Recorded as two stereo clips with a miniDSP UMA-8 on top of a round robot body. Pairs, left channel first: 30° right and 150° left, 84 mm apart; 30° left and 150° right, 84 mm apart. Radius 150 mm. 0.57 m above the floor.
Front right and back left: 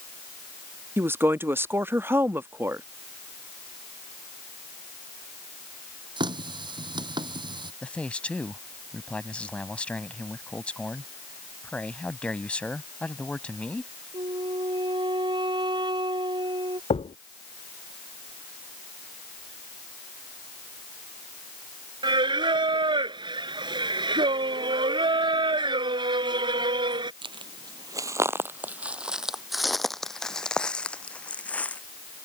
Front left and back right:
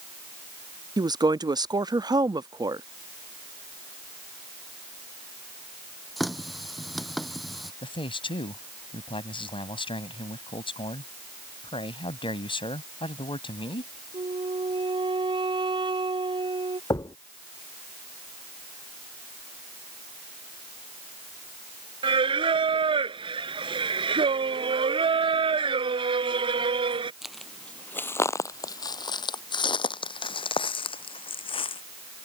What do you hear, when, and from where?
1.0 s a woman speaking: 155° right
6.2 s a running tap: 120° left
7.8 s a man speaking: 45° left
14.1 s a flute: straight behind
16.9 s a thud: 25° right
22.0 s singing: 175° right
27.2 s footsteps: 125° left; by 31.8 s 45° left